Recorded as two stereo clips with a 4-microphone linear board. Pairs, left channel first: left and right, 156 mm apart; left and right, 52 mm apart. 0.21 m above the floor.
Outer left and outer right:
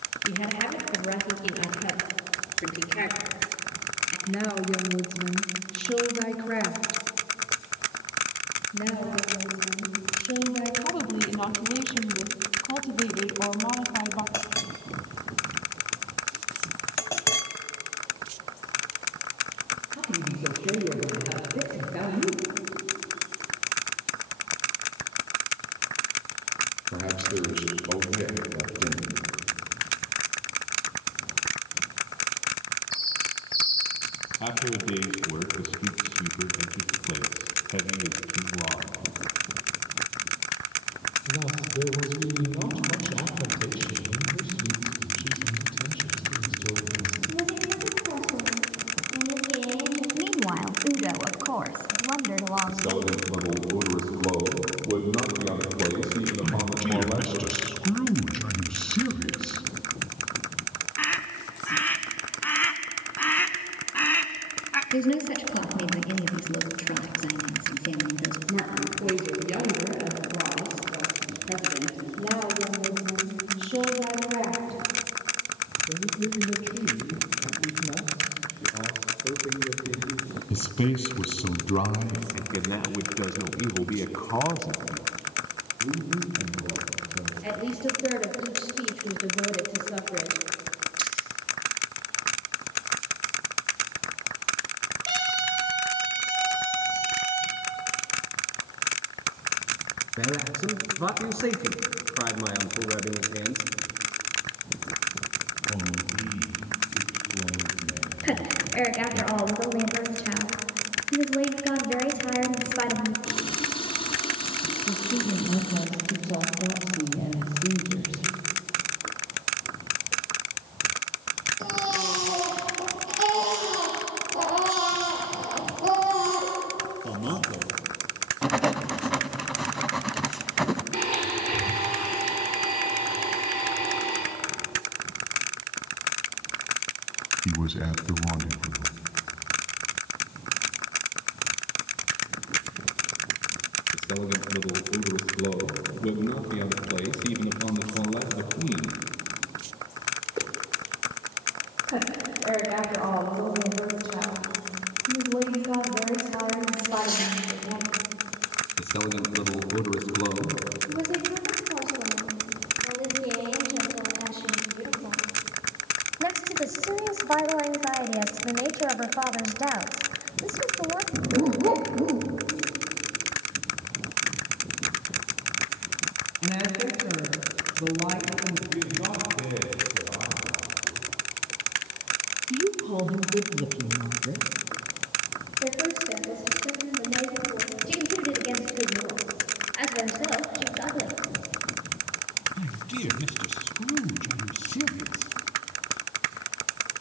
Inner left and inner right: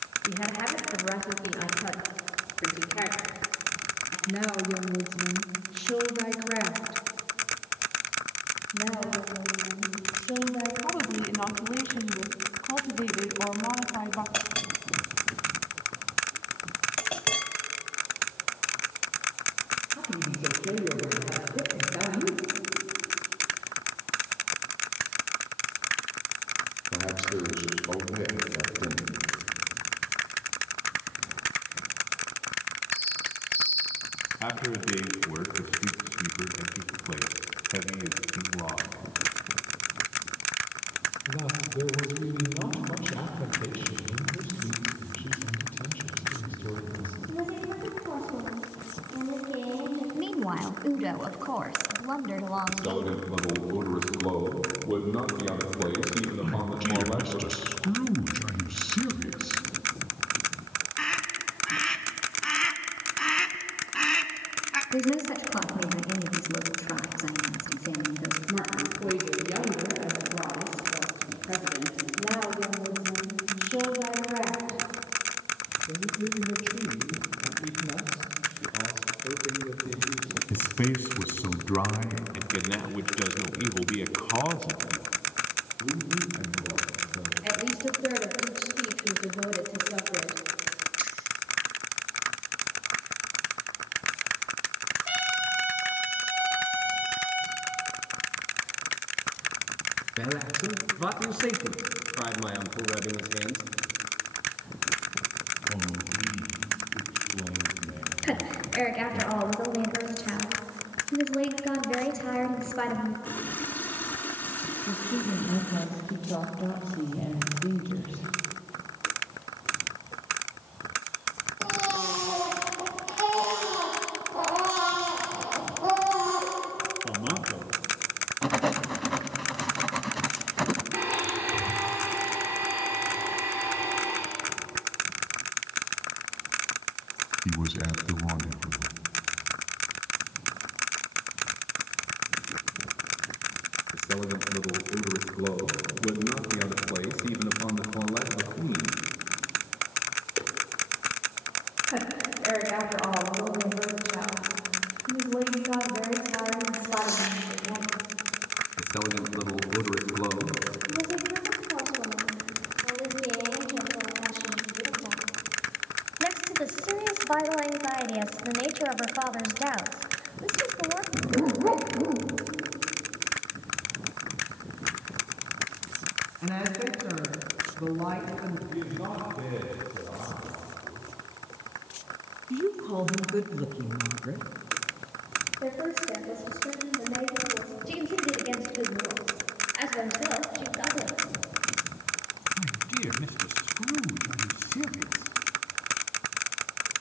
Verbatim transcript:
We have habits of restlessly untouched printed characters. Now, young woodsman, show thy craft. Now, young woodsman, show thy probably inoculation with cultivated or modified butter. How can you be so sure you're going to have a fit and sound use? Perhaps there's a way that didn't. After a day's work, the street sweeper enters the place, heavy as two logs. Thus, there was really not much documentation in her sweet speeches and attentions to historians. Meanwhile, Udo, of course, blundered along. Its elegant little odorous globe would not be out of place even upon the small level. Mister Scrooge, are you serious? There's no such clock made by any of these local traffic signs in San Diego. Martin Poyser younger, as applause, president. Now, young woodsman, show thy craft. Can you give me a tree at these nuts? She asked, hoping that the use. His face was so dry, and can that which does no evil be a cause of evil? We eat and well. At least a third of each speech was devoted to suffrage. Well, Axel, what do you say to it? Cried my uncle, rubbing his hands. Only, explained Meg. Eric, after all, was only a birth child. He was late, got very tired in spite of him. The treatment untouched he saw Frosty and Skeezers. He was at the rendezvous. The elegant little odorous globe would not be out of place even upon the toilette of a queen. Eric, after all, was only a birth child. He was late, got very tired in spite of him. The elegant little odorous globe. He was a perfect porcelain. Next to the serious vital anxiety as to the nature of her father's doubts, this was the one. And as they turned, the light and he is not dead, said I. Do you call him good-looking, Margaret? Their first step was to strengthen the native force. She considered it against good looks. As for herself, she was ugly. Oh dear, Mister Scrooge, are you serious?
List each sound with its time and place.
0.3 s a woman speaking: 45° left (ahead or behind), 4 m; by 4.2 s 70° left (ahead or behind), 4.5 m
4.3 s a woman speaking: 5° left (ahead or behind), 2.5 m
8.7 s a woman speaking: 70° left (ahead or behind), 5 m
10.8 s a woman speaking: 35° left (ahead or behind), 1.6 m
14.3 s a clink: 20° left (ahead or behind), 0.9 m
19.9 s a man speaking: 70° right (ahead or behind), 4.5 m
26.9 s a man speaking: 75° right (ahead or behind), 5 m
32.9 s a bird: 35° left (ahead or behind), 3 m
34.4 s a man speaking: 40° left (ahead or behind), 1.6 m
41.3 s a man speaking: 30° left (ahead or behind), 6.5 m
47.3 s a woman speaking: 45° right (ahead or behind), 6 m
50.1 s a woman speaking: 10° right (ahead or behind), 1.5 m
52.7 s a man speaking: 20° right (ahead or behind), 6.5 m
56.4 s a man speaking: 5° left (ahead or behind), 2 m
61.0 s a scream: 10° left (ahead or behind), 1.9 m
64.9 s a woman speaking: 60° left (ahead or behind), 3.5 m
68.5 s a woman speaking: 60° right (ahead or behind), 4.5 m
72.2 s a woman speaking: 40° right (ahead or behind), 8 m
75.9 s a man speaking: 15° left (ahead or behind), 3.5 m
80.5 s a man speaking: 40° left (ahead or behind), 1.5 m
82.3 s a man speaking: 20° left (ahead or behind), 1.3 m
85.8 s a man speaking: 65° right (ahead or behind), 6 m
87.4 s a woman speaking: 5° right (ahead or behind), 4 m
91.0 s keys jangling: 30° right (ahead or behind), 2 m
95.1 s a trumpet: 25° right (ahead or behind), 5 m
100.2 s a man speaking: 15° right (ahead or behind), 2 m
105.7 s a man speaking: 10° right (ahead or behind), 4 m
108.2 s a woman speaking: 10° left (ahead or behind), 4 m
113.2 s a running tap: 35° left (ahead or behind), 1.8 m
114.9 s a woman speaking: 25° left (ahead or behind), 5 m
121.6 s a baby crying: 55° right (ahead or behind), 6.5 m
127.0 s a man speaking: 30° right (ahead or behind), 2 m
128.4 s writing: centre (ahead or behind), 0.9 m
130.9 s a blender: 55° right (ahead or behind), 9 m
137.4 s a man speaking: 5° right (ahead or behind), 1.0 m
143.9 s a man speaking: 55° left (ahead or behind), 3 m
150.4 s footsteps: 30° right (ahead or behind), 3 m
151.9 s a woman speaking: 30° right (ahead or behind), 9.5 m
156.8 s tearing paper: 60° left (ahead or behind), 4.5 m
158.8 s a man speaking: 40° left (ahead or behind), 2.5 m
160.9 s a woman speaking: 70° right (ahead or behind), 7 m
166.2 s a woman speaking: 20° right (ahead or behind), 1.2 m
171.1 s a dog barking: 35° right (ahead or behind), 3 m
176.4 s a woman speaking: 40° right (ahead or behind), 2.5 m
178.7 s a man speaking: 75° right (ahead or behind), 5 m
182.5 s a woman speaking: 55° right (ahead or behind), 2.5 m
185.6 s a woman speaking: 55° right (ahead or behind), 7.5 m
187.9 s a woman speaking: 5° left (ahead or behind), 5.5 m
192.6 s a man speaking: 50° left (ahead or behind), 1.5 m